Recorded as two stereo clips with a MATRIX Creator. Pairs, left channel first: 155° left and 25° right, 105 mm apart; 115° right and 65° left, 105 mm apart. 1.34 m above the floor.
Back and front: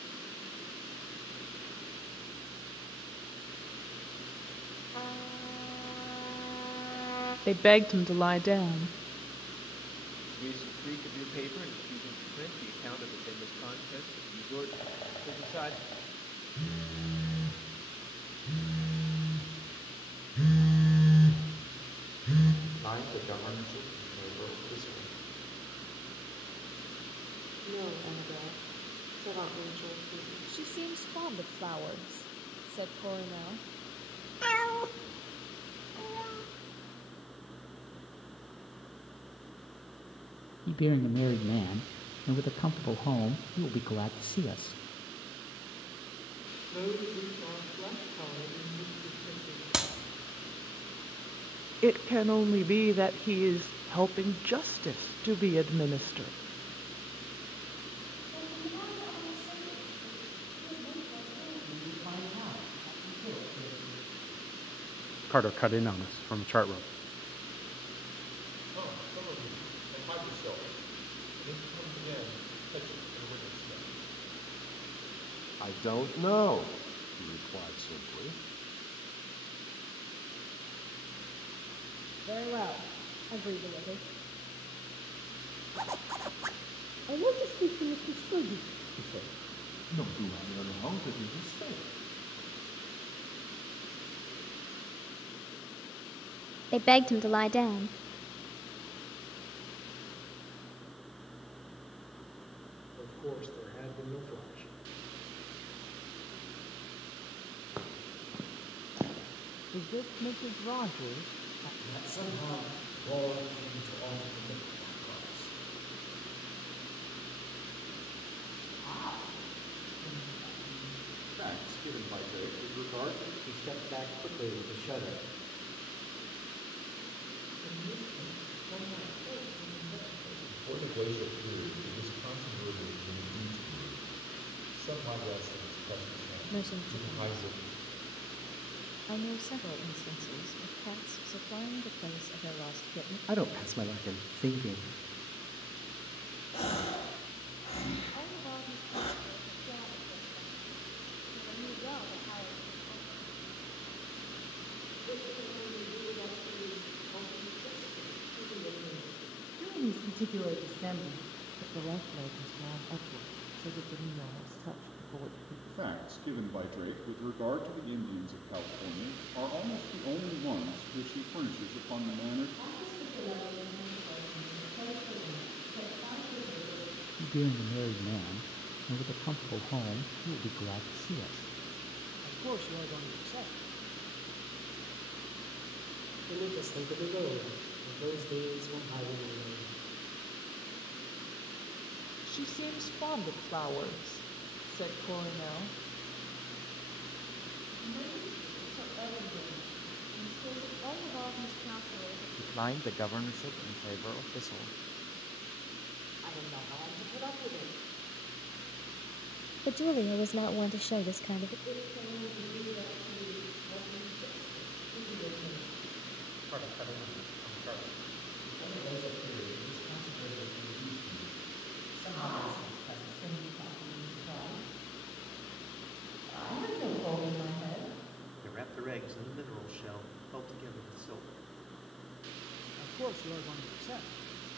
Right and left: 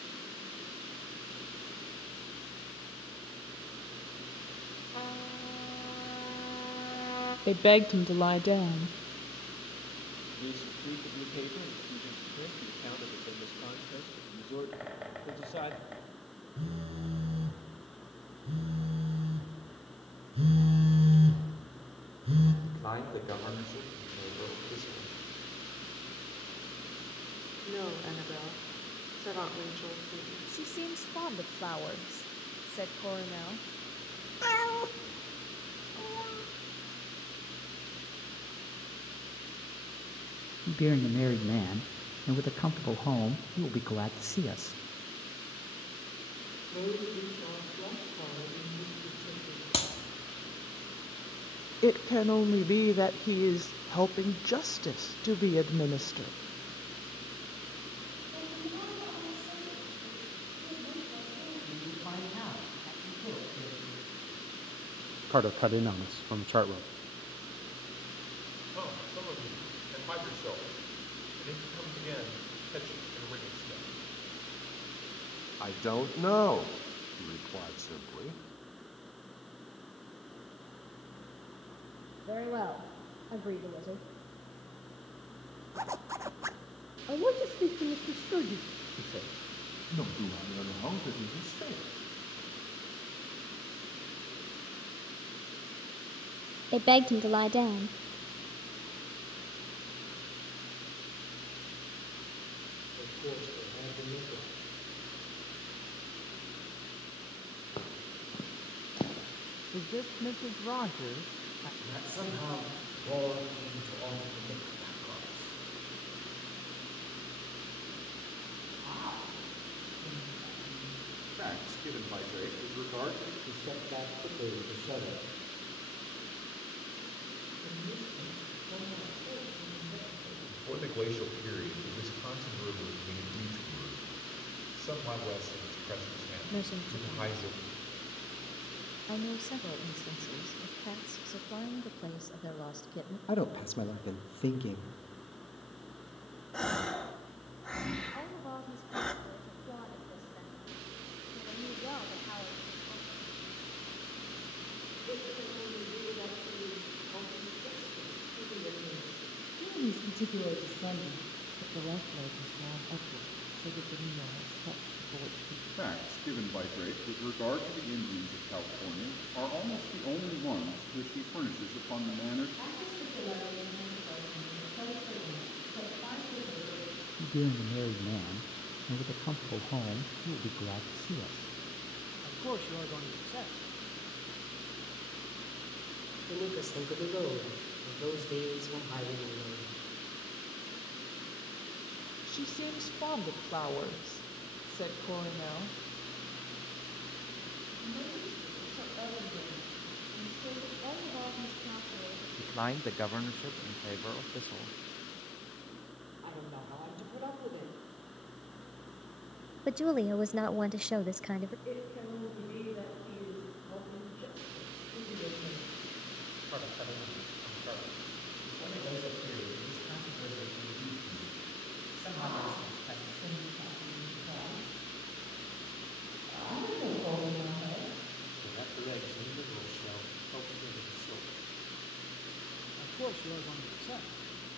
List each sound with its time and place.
4.9 s a trumpet: 155° right, 1.4 m
7.5 s a woman speaking: 120° right, 0.7 m
10.3 s a man speaking: 125° right, 2 m
14.7 s a bird: 145° left, 5 m
16.6 s a phone buzzing: 75° left, 4 m
22.6 s a man speaking: 160° right, 5 m
27.6 s a woman speaking: 20° right, 3 m
30.5 s a woman speaking: 50° right, 0.8 m
34.4 s a cat meowing: 135° right, 0.9 m
40.7 s a man speaking: 170° right, 1.0 m
46.7 s a woman speaking: 125° right, 5.5 m
49.7 s a clap: 105° right, 2.5 m
51.8 s a woman speaking: 85° right, 0.5 m
58.3 s a woman speaking: 95° left, 9 m
61.6 s a man speaking: 45° right, 9 m
65.3 s a man speaking: 85° left, 0.5 m
68.7 s a man speaking: 15° right, 5 m
75.6 s a man speaking: 175° right, 1.3 m
82.3 s a woman speaking: 25° left, 1.7 m
85.7 s a zipper: 25° left, 0.6 m
87.1 s a man speaking: 15° right, 1.1 m
89.9 s a man speaking: 160° right, 2 m
96.7 s a woman speaking: 80° left, 0.5 m
103.0 s a man speaking: 125° right, 4 m
107.8 s footsteps: 100° right, 3.5 m; by 109.1 s 85° right, 3 m
109.7 s a woman speaking: straight behind, 0.6 m
111.8 s a man speaking: 140° left, 5.5 m
118.8 s a woman speaking: 100° left, 9.5 m
121.3 s a man speaking: 15° left, 4 m
123.5 s a man speaking: 60° left, 5 m
127.6 s a woman speaking: 60° left, 4.5 m
130.5 s a man speaking: 25° right, 5 m
136.5 s a woman speaking: 160° right, 1.5 m
143.3 s a man speaking: 90° right, 1.4 m
146.5 s a gasp: 165° left, 2 m
148.1 s a woman speaking: 175° right, 2.5 m
155.1 s a woman speaking: 175° right, 6 m
159.6 s a woman speaking: 95° right, 1.8 m
161.7 s a woman speaking: 45° left, 1.4 m
165.7 s a man speaking: 45° right, 2 m
172.6 s a woman speaking: 30° right, 9.5 m
177.2 s a man speaking: 155° right, 0.9 m
182.2 s a man speaking: 40° right, 1.3 m
186.3 s a woman speaking: 25° right, 3.5 m
192.3 s a woman speaking: 160° right, 1.5 m
197.8 s a woman speaking: 25° left, 8 m
200.8 s a woman speaking: 65° left, 2 m
202.4 s a man speaking: 175° right, 0.6 m
206.2 s a woman speaking: 45° left, 4.5 m
209.7 s a woman speaking: 150° left, 0.6 m
211.7 s a woman speaking: 175° left, 5.5 m
216.5 s a man speaking: 30° left, 4.5 m
218.5 s a man speaking: straight behind, 9.5 m
222.1 s a woman speaking: 70° left, 7 m
228.4 s a man speaking: 100° right, 4 m
232.8 s a man speaking: 80° right, 1.1 m